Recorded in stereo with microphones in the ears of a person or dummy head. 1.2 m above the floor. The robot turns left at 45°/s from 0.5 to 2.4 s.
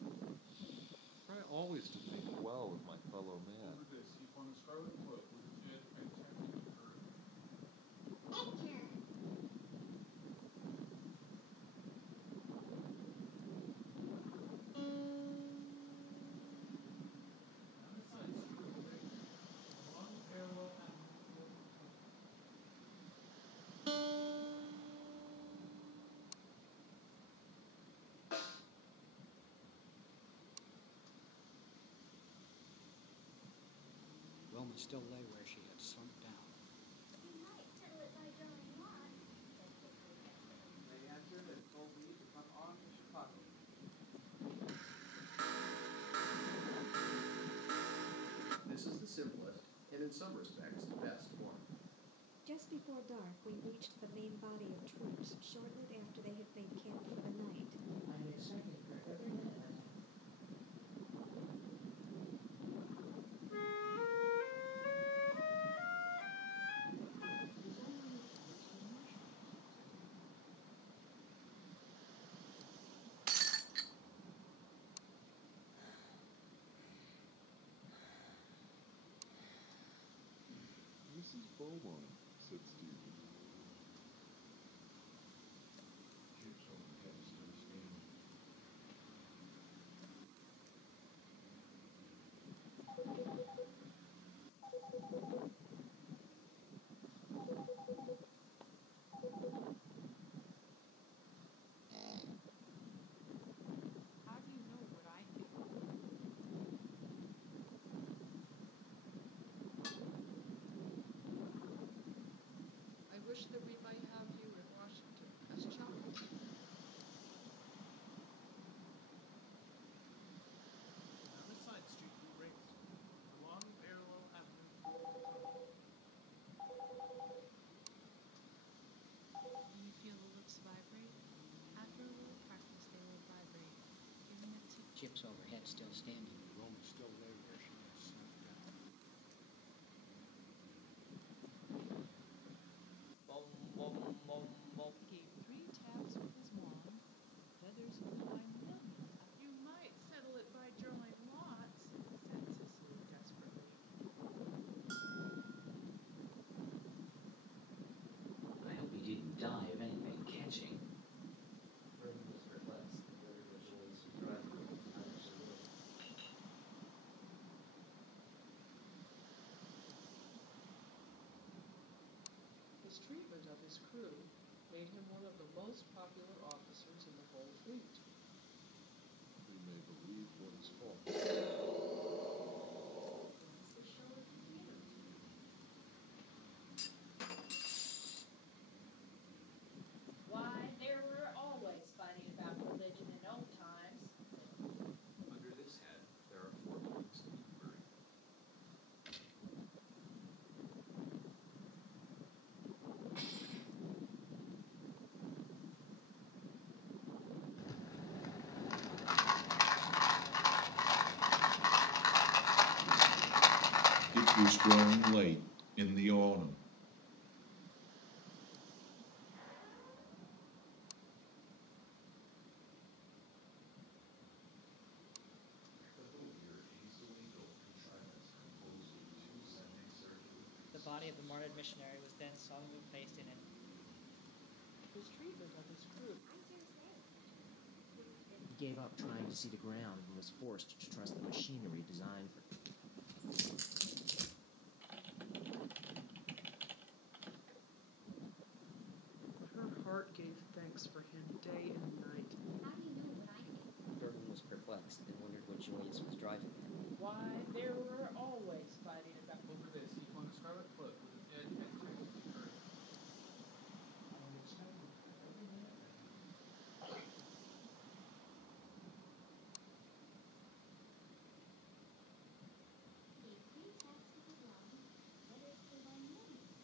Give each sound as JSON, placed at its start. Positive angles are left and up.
{"t": 1.3, "sound": "a man speaking", "azimuth_deg": -105, "distance_m": 0.7}
{"t": 3.6, "sound": "a man speaking", "side_deg": 20, "distance_m": 4.5}
{"t": 8.3, "sound": "a child speaking", "side_deg": 25, "distance_m": 2.5}
{"t": 14.7, "sound": "a guitar", "side_deg": 20, "distance_m": 6.0}
{"t": 17.8, "sound": "a man speaking", "side_deg": 15, "distance_m": 7.0}
{"t": 23.9, "sound": "a guitar", "side_deg": -25, "distance_m": 0.8}
{"t": 28.3, "sound": "a snare drum", "side_deg": 50, "distance_m": 3.0}
{"t": 34.5, "sound": "a man speaking", "side_deg": 35, "distance_m": 0.5}
{"t": 37.2, "sound": "a woman speaking", "side_deg": 5, "distance_m": 4.5}
{"t": 40.9, "sound": "a man speaking", "side_deg": 15, "distance_m": 4.0}
{"t": 44.7, "sound": "a chime", "side_deg": -55, "distance_m": 0.7}
{"t": 48.7, "sound": "a man speaking", "side_deg": -65, "distance_m": 2.5}
{"t": 52.5, "sound": "a woman speaking", "side_deg": -30, "distance_m": 0.7}
{"t": 58.1, "sound": "a woman speaking", "side_deg": -20, "distance_m": 5.0}
{"t": 63.5, "sound": "a flute", "side_deg": 55, "distance_m": 0.9}
{"t": 67.5, "sound": "a man speaking", "side_deg": 10, "distance_m": 8.0}
{"t": 73.3, "sound": "breaking glass", "side_deg": -50, "distance_m": 0.6}
{"t": 75.7, "sound": "a gasp", "side_deg": 15, "distance_m": 7.0}
{"t": 81.1, "sound": "a man speaking", "side_deg": -10, "distance_m": 0.5}
{"t": 86.3, "sound": "a man speaking", "side_deg": 0, "distance_m": 7.0}
{"t": 92.9, "sound": "a phone ringing", "side_deg": 60, "distance_m": 4.0}
{"t": 98.6, "sound": "a splash", "side_deg": 0, "distance_m": 0.7}
{"t": 101.9, "sound": "a squeak", "side_deg": -25, "distance_m": 1.0}
{"t": 104.3, "sound": "a woman speaking", "side_deg": 10, "distance_m": 0.9}
{"t": 109.8, "sound": "dishes clattering", "side_deg": 70, "distance_m": 1.4}
{"t": 113.1, "sound": "a woman speaking", "side_deg": -50, "distance_m": 0.8}
{"t": 116.1, "sound": "a splash", "side_deg": 60, "distance_m": 3.0}
{"t": 121.3, "sound": "a man speaking", "side_deg": 75, "distance_m": 1.5}
{"t": 124.8, "sound": "a phone ringing", "side_deg": -5, "distance_m": 4.5}
{"t": 129.7, "sound": "a woman speaking", "side_deg": -50, "distance_m": 0.6}
{"t": 135.0, "sound": "a man speaking", "side_deg": 30, "distance_m": 1.3}
{"t": 136.5, "sound": "a man speaking", "side_deg": 45, "distance_m": 0.7}
{"t": 143.3, "sound": "singing", "side_deg": 35, "distance_m": 0.6}
{"t": 145.0, "sound": "a woman speaking", "side_deg": 80, "distance_m": 0.8}
{"t": 149.4, "sound": "a woman speaking", "side_deg": -60, "distance_m": 1.2}
{"t": 154.9, "sound": "a bell", "side_deg": -80, "distance_m": 3.0}
{"t": 158.6, "sound": "a man speaking", "side_deg": 10, "distance_m": 8.5}
{"t": 162.0, "sound": "a man speaking", "side_deg": -30, "distance_m": 6.0}
{"t": 166.0, "sound": "a clink", "side_deg": 20, "distance_m": 5.0}
{"t": 172.8, "sound": "a woman speaking", "side_deg": -25, "distance_m": 2.5}
{"t": 179.5, "sound": "a man speaking", "side_deg": -20, "distance_m": 0.8}
{"t": 181.1, "sound": "an explosion", "side_deg": 0, "distance_m": 3.0}
{"t": 183.4, "sound": "a woman speaking", "side_deg": 20, "distance_m": 6.5}
{"t": 186.8, "sound": "a clunk", "side_deg": 65, "distance_m": 1.1}
{"t": 190.3, "sound": "a woman speaking", "side_deg": 25, "distance_m": 3.5}
{"t": 195.3, "sound": "a man speaking", "side_deg": 0, "distance_m": 3.0}
{"t": 199.1, "sound": "a gunshot", "side_deg": 0, "distance_m": 3.0}
{"t": 203.2, "sound": "cutlery clinking", "side_deg": -15, "distance_m": 8.5}
{"t": 207.6, "sound": "a rattle", "side_deg": 20, "distance_m": 0.5}
{"t": 214.1, "sound": "a man speaking", "side_deg": -50, "distance_m": 1.7}
{"t": 219.3, "sound": "a squeak", "side_deg": -10, "distance_m": 5.0}
{"t": 225.7, "sound": "a man speaking", "side_deg": -30, "distance_m": 5.0}
{"t": 230.7, "sound": "a man speaking", "side_deg": 40, "distance_m": 1.2}
{"t": 234.9, "sound": "a woman speaking", "side_deg": 30, "distance_m": 0.9}
{"t": 236.3, "sound": "a woman speaking", "side_deg": -50, "distance_m": 1.2}
{"t": 238.5, "sound": "a man speaking", "side_deg": 25, "distance_m": 0.6}
{"t": 242.5, "sound": "tearing paper", "side_deg": -5, "distance_m": 1.4}
{"t": 244.8, "sound": "typing on a keyboard", "side_deg": -5, "distance_m": 0.6}
{"t": 247.5, "sound": "tapping", "side_deg": -40, "distance_m": 4.5}
{"t": 249.4, "sound": "a woman speaking", "side_deg": 85, "distance_m": 1.0}
{"t": 252.6, "sound": "a woman speaking", "side_deg": -80, "distance_m": 2.5}
{"t": 254.0, "sound": "a man speaking", "side_deg": 30, "distance_m": 0.8}
{"t": 257.0, "sound": "a woman speaking", "side_deg": -20, "distance_m": 0.9}
{"t": 259.5, "sound": "a man speaking", "side_deg": -20, "distance_m": 2.0}
{"t": 264.1, "sound": "a woman speaking", "side_deg": 30, "distance_m": 6.5}
{"t": 266.8, "sound": "dripping", "side_deg": -15, "distance_m": 9.0}
{"t": 273.1, "sound": "a woman speaking", "side_deg": -20, "distance_m": 6.5}